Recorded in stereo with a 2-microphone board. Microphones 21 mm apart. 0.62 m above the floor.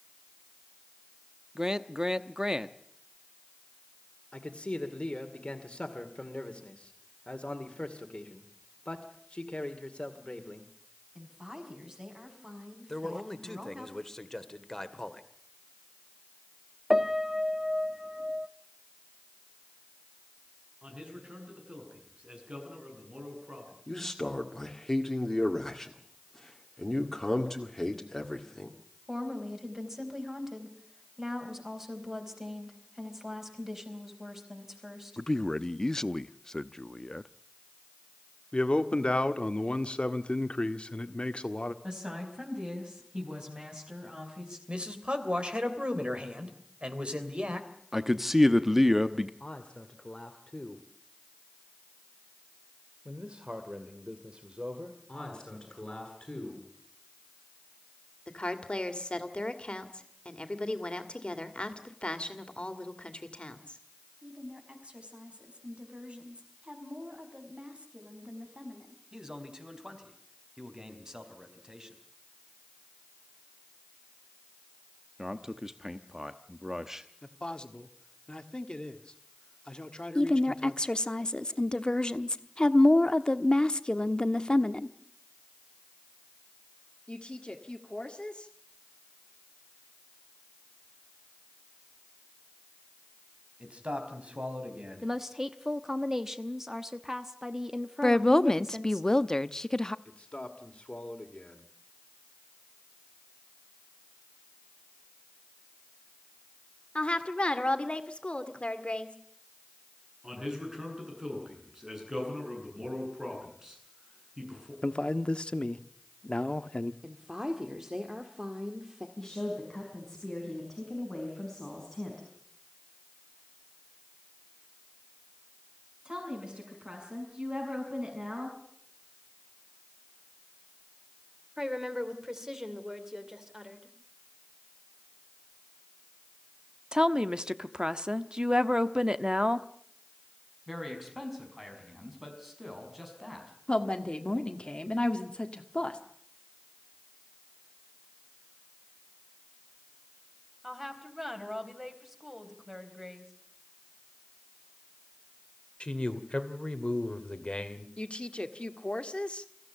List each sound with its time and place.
1.6 s a man speaking: 35° right (ahead or behind), 0.8 m
4.3 s a man speaking: 65° left (ahead or behind), 2 m
11.2 s a woman speaking: 35° right (ahead or behind), 5.5 m
12.9 s a man speaking: 20° left (ahead or behind), 1.8 m
16.9 s a piano: 25° right (ahead or behind), 0.7 m
20.8 s a man speaking: 70° right (ahead or behind), 8 m
23.9 s a man speaking: 10° left (ahead or behind), 1.9 m
29.1 s a woman speaking: 20° right (ahead or behind), 4.5 m
35.2 s a man speaking: 20° left (ahead or behind), 0.6 m
38.5 s a man speaking: 55° left (ahead or behind), 1.4 m
41.8 s a woman speaking: 45° right (ahead or behind), 4 m
44.7 s a man speaking: 65° right (ahead or behind), 3 m
47.9 s a man speaking: 20° right (ahead or behind), 0.7 m
49.4 s a man speaking: 45° left (ahead or behind), 2 m
53.0 s a man speaking: 65° right (ahead or behind), 2 m
55.1 s a man speaking: 40° left (ahead or behind), 10 m
58.3 s a woman speaking: 60° left (ahead or behind), 2.5 m
64.2 s a woman speaking: 75° right (ahead or behind), 4.5 m
69.1 s a man speaking: 35° right (ahead or behind), 3.5 m
75.2 s a man speaking: 30° right (ahead or behind), 0.9 m
77.2 s a man speaking: 45° left (ahead or behind), 1.5 m
80.2 s a woman speaking: 45° left (ahead or behind), 1.0 m
87.1 s a woman speaking: 50° left (ahead or behind), 1.6 m
93.6 s a man speaking: 80° right, 3.5 m
95.0 s a woman speaking: 25° right (ahead or behind), 1.0 m
98.0 s a woman speaking: 20° left (ahead or behind), 0.6 m
100.0 s a man speaking: 60° left (ahead or behind), 2.5 m
107.0 s a woman speaking: 60° left (ahead or behind), 2.0 m
110.2 s a man speaking: 30° right (ahead or behind), 8.5 m
114.8 s a man speaking: 50° left (ahead or behind), 0.9 m
117.0 s a woman speaking: 30° right (ahead or behind), 1.8 m
119.2 s a woman speaking: 10° left (ahead or behind), 5.5 m
126.0 s a woman speaking: 50° right (ahead or behind), 6 m
131.6 s a woman speaking: 30° right (ahead or behind), 2.5 m
136.9 s a woman speaking: 50° right (ahead or behind), 0.9 m
140.7 s a man speaking: 15° right (ahead or behind), 5.5 m
143.7 s a woman speaking: 50° left (ahead or behind), 1.6 m
150.6 s a woman speaking: 15° right (ahead or behind), 3 m
155.8 s a man speaking: 55° left (ahead or behind), 2 m
158.0 s a woman speaking: 60° left (ahead or behind), 1.4 m